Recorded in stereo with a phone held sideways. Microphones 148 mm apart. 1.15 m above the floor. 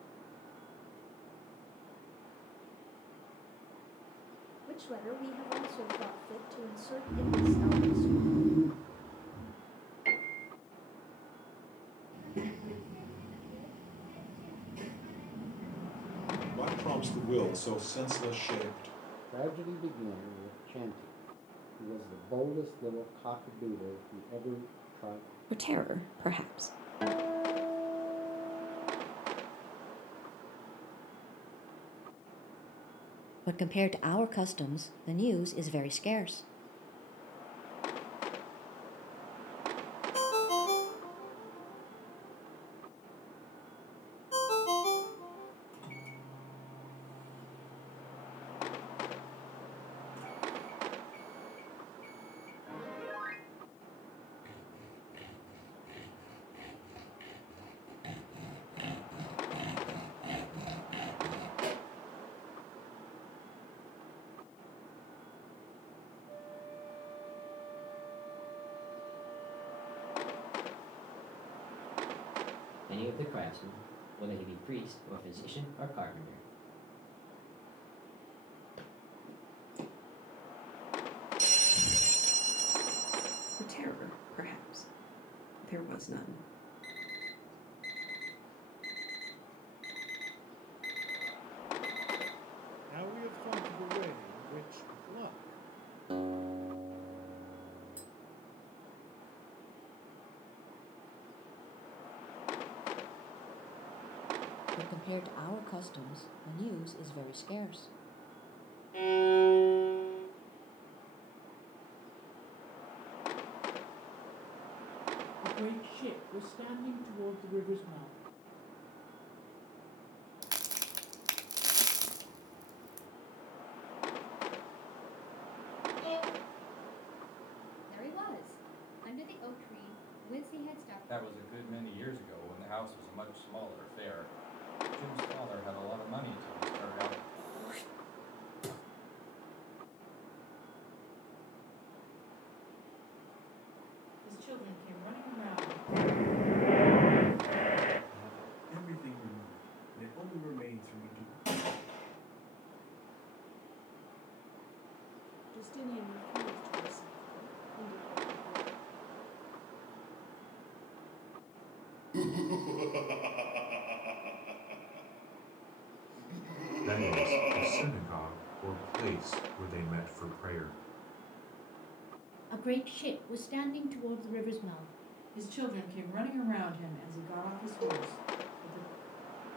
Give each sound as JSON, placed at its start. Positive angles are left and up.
{"t": 4.7, "sound": "a woman speaking", "side_deg": 0, "distance_m": 1.4}
{"t": 7.1, "sound": "snoring", "side_deg": -15, "distance_m": 3.5}
{"t": 10.1, "sound": "a piano", "side_deg": 60, "distance_m": 2.5}
{"t": 12.1, "sound": "a child speaking", "side_deg": -65, "distance_m": 0.8}
{"t": 16.6, "sound": "a man speaking", "side_deg": 55, "distance_m": 1.9}
{"t": 19.3, "sound": "a man speaking", "side_deg": -35, "distance_m": 0.8}
{"t": 25.5, "sound": "a woman speaking", "side_deg": -40, "distance_m": 0.6}
{"t": 27.0, "sound": "a guitar", "side_deg": 0, "distance_m": 1.2}
{"t": 33.5, "sound": "a woman speaking", "side_deg": 55, "distance_m": 0.6}
{"t": 40.1, "sound": "a ringtone", "side_deg": 45, "distance_m": 0.8}
{"t": 45.7, "sound": "a microwave", "side_deg": 10, "distance_m": 2.5}
{"t": 52.7, "sound": "a piano", "side_deg": -5, "distance_m": 0.7}
{"t": 54.5, "sound": "sawing", "side_deg": -15, "distance_m": 3.5}
{"t": 58.0, "sound": "sawing", "side_deg": -35, "distance_m": 1.5}
{"t": 61.6, "sound": "a pop", "side_deg": -65, "distance_m": 1.4}
{"t": 66.3, "sound": "a flute", "side_deg": -45, "distance_m": 1.8}
{"t": 72.9, "sound": "a man speaking", "side_deg": -35, "distance_m": 1.7}
{"t": 78.8, "sound": "footsteps", "side_deg": -55, "distance_m": 3.0}
{"t": 81.4, "sound": "a bell", "side_deg": -55, "distance_m": 0.7}
{"t": 83.6, "sound": "a woman speaking", "side_deg": 75, "distance_m": 1.2}
{"t": 86.8, "sound": "an alarm clock", "side_deg": 0, "distance_m": 3.0}
{"t": 92.9, "sound": "a man speaking", "side_deg": -75, "distance_m": 0.7}
{"t": 96.1, "sound": "a guitar", "side_deg": -40, "distance_m": 0.6}
{"t": 98.0, "sound": "tapping", "side_deg": -10, "distance_m": 0.8}
{"t": 104.8, "sound": "a woman speaking", "side_deg": 35, "distance_m": 0.7}
{"t": 108.9, "sound": "a violin", "side_deg": 60, "distance_m": 1.3}
{"t": 115.4, "sound": "a woman speaking", "side_deg": -35, "distance_m": 1.2}
{"t": 120.4, "sound": "a crack", "side_deg": -25, "distance_m": 0.7}
{"t": 126.0, "sound": "a violin", "side_deg": 45, "distance_m": 0.9}
{"t": 127.9, "sound": "a woman speaking", "side_deg": 80, "distance_m": 1.8}
{"t": 131.1, "sound": "a man speaking", "side_deg": 20, "distance_m": 2.5}
{"t": 137.4, "sound": "throat clearing", "side_deg": 0, "distance_m": 1.4}
{"t": 144.2, "sound": "a woman speaking", "side_deg": -55, "distance_m": 2.5}
{"t": 145.9, "sound": "breathing", "side_deg": 55, "distance_m": 0.8}
{"t": 148.1, "sound": "a man speaking", "side_deg": 15, "distance_m": 2.5}
{"t": 151.4, "sound": "a gunshot", "side_deg": 55, "distance_m": 1.5}
{"t": 155.5, "sound": "a woman speaking", "side_deg": 40, "distance_m": 1.6}
{"t": 162.1, "sound": "laughter", "side_deg": -70, "distance_m": 1.5}
{"t": 166.8, "sound": "a man speaking", "side_deg": -20, "distance_m": 3.5}
{"t": 172.5, "sound": "a woman speaking", "side_deg": 65, "distance_m": 1.5}
{"t": 175.3, "sound": "a woman speaking", "side_deg": -70, "distance_m": 3.0}
{"t": 177.8, "sound": "a cowbell", "side_deg": -30, "distance_m": 2.5}